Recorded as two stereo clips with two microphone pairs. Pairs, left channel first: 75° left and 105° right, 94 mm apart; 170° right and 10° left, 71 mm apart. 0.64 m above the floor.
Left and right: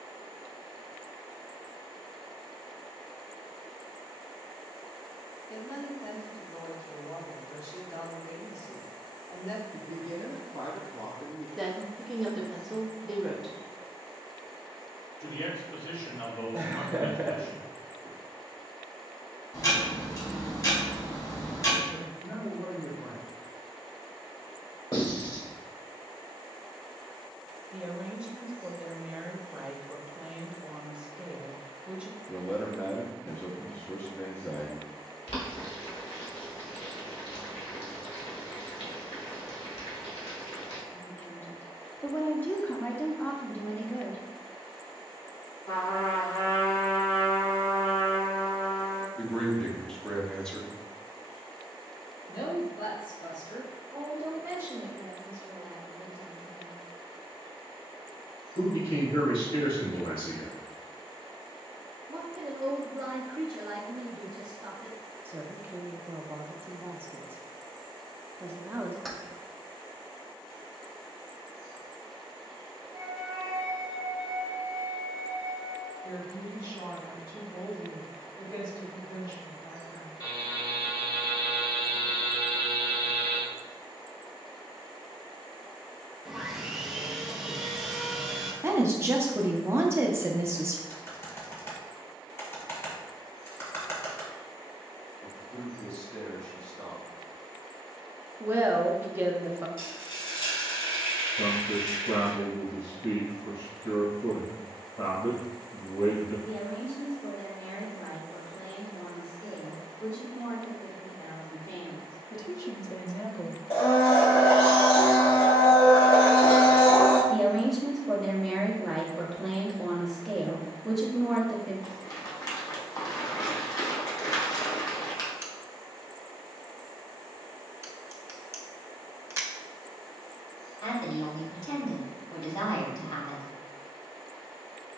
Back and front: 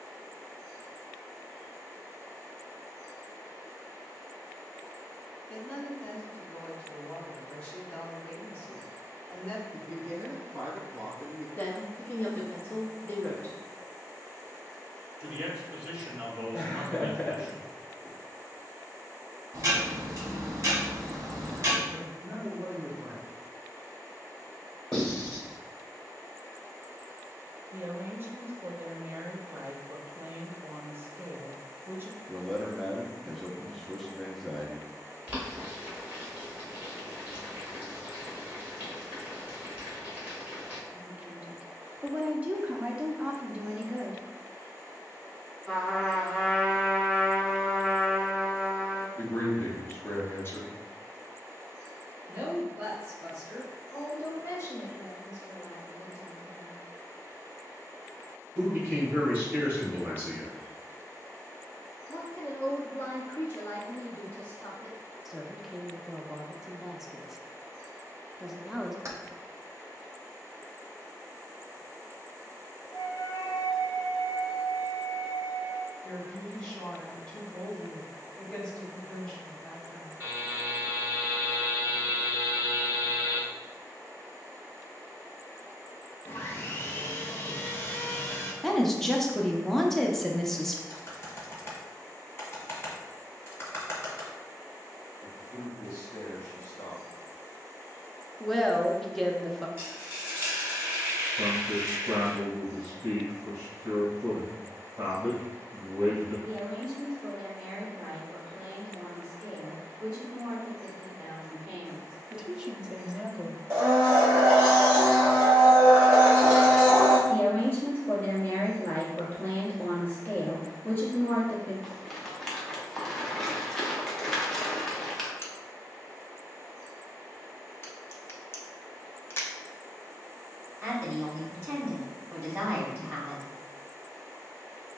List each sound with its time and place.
5.5 s a woman speaking: 125° left, 1.2 m
9.7 s a man speaking: 55° left, 2 m
11.6 s a woman speaking: 170° left, 1.0 m
15.2 s a man speaking: 75° left, 1.5 m
16.5 s laughter: 120° right, 0.8 m
19.5 s ticking: 35° left, 1.1 m
21.9 s a man speaking: 30° left, 1.3 m
24.9 s writing: 100° left, 1.9 m
27.7 s a woman speaking: 35° right, 0.7 m
32.3 s a man speaking: 100° left, 0.5 m
35.3 s boiling: 75° left, 1.4 m
40.9 s a woman speaking: 35° left, 0.6 m
45.7 s a trumpet: 95° left, 1.7 m
49.2 s a man speaking: 155° left, 1.0 m
52.3 s a woman speaking: 75° left, 2 m
53.9 s a woman speaking: 160° right, 1.5 m
58.5 s a man speaking: 75° left, 2.0 m
62.1 s a woman speaking: 130° right, 0.7 m
65.2 s a woman speaking: 70° right, 0.6 m
69.0 s keys jangling: 15° right, 0.7 m
72.9 s a flute: 155° right, 0.9 m
76.0 s a woman speaking: 105° left, 2 m
80.2 s a buzzer: 60° left, 2 m
86.2 s sawing: 175° left, 0.9 m
88.6 s a woman speaking: 90° right, 0.6 m
90.9 s typing on a keyboard: 135° left, 1.3 m
95.2 s a man speaking: 135° left, 0.9 m
98.4 s a woman speaking: 85° right, 0.5 m
99.8 s frying: 65° left, 1.3 m
101.4 s a man speaking: 75° left, 2 m
106.4 s a woman speaking: 70° left, 1.2 m
112.3 s a woman speaking: 75° left, 0.6 m
113.7 s a blender: 65° left, 1.7 m
117.3 s a woman speaking: 165° left, 1.2 m
121.8 s a rattle: 105° left, 0.9 m
125.4 s a crack: 150° right, 0.7 m
130.8 s a woman speaking: 60° left, 1.9 m